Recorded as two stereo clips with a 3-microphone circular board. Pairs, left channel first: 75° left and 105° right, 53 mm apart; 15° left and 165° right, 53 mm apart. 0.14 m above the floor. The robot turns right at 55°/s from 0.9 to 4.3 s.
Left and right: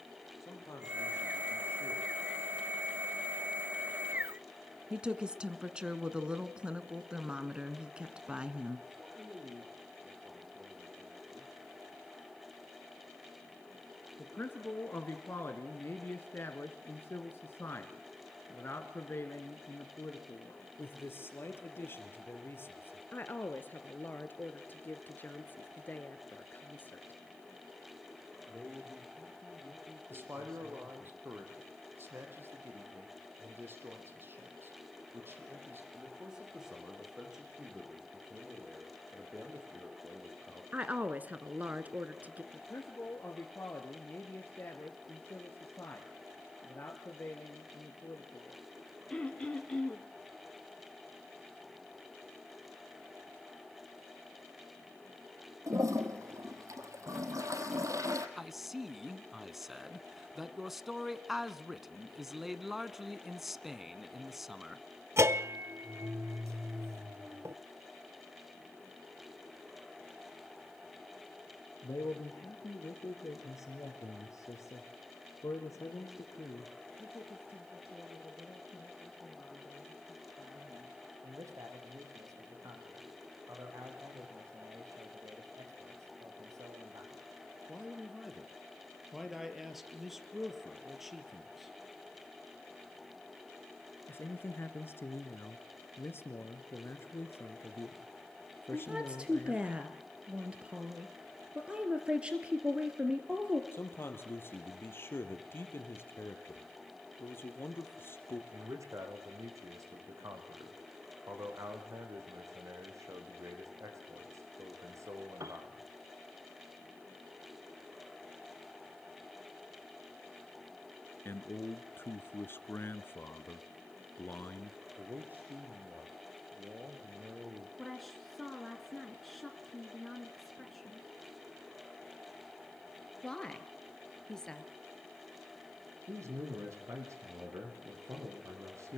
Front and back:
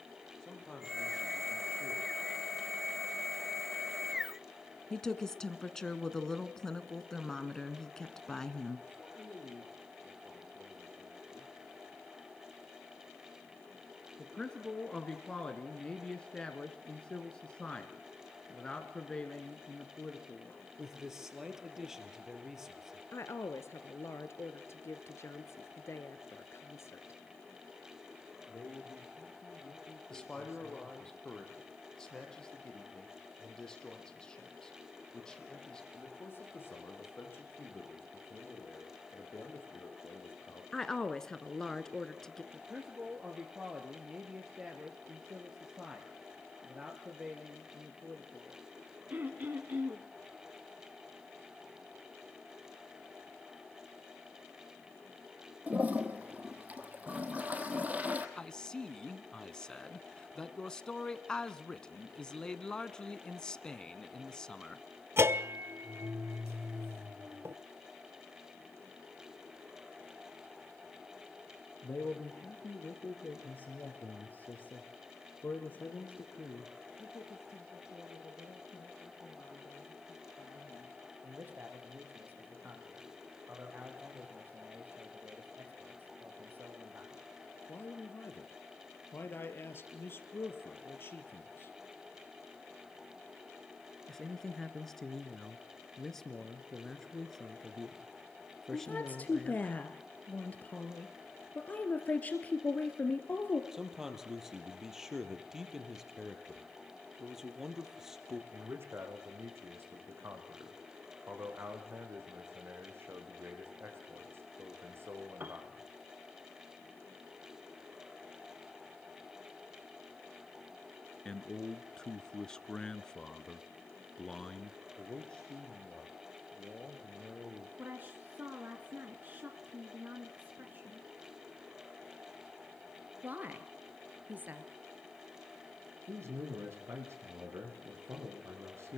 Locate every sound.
0.4 s a man speaking: 90° left, 7 m; by 2.0 s 155° left, 7 m
4.9 s a woman speaking: 50° right, 1.6 m
8.9 s a man speaking: 30° right, 5.5 m
14.2 s a man speaking: 80° left, 2 m
20.8 s a man speaking: 120° left, 3.5 m
23.1 s a woman speaking: 25° left, 2 m
28.5 s a man speaking: 5° right, 4 m
30.1 s a man speaking: 60° right, 6 m
35.9 s a man speaking: 25° right, 8 m
40.7 s a woman speaking: 60° right, 1.6 m
42.5 s a man speaking: 125° left, 2.5 m
49.1 s throat clearing: 145° left, 4 m
55.7 s a toilet flushing: 105° right, 2 m
58.4 s a man speaking: 30° right, 1.0 m
65.2 s a bell: 130° right, 0.8 m
71.8 s a man speaking: 60° left, 3.5 m
77.0 s a woman speaking: 30° left, 7 m
81.2 s a man speaking: 110° right, 5.5 m
87.7 s a man speaking: 20° right, 3 m
94.1 s a man speaking: 100° left, 2.0 m
98.7 s a woman speaking: 35° right, 2.5 m
103.7 s a man speaking: 115° left, 3 m
108.5 s a man speaking: 120° right, 6.5 m
115.4 s a piano: 115° right, 1.0 m
121.2 s a man speaking: 90° left, 1.5 m
125.0 s a man speaking: 55° right, 3.5 m
127.8 s a woman speaking: 165° left, 1.9 m
133.2 s a woman speaking: 150° left, 2.5 m
136.1 s a man speaking: 130° right, 6.5 m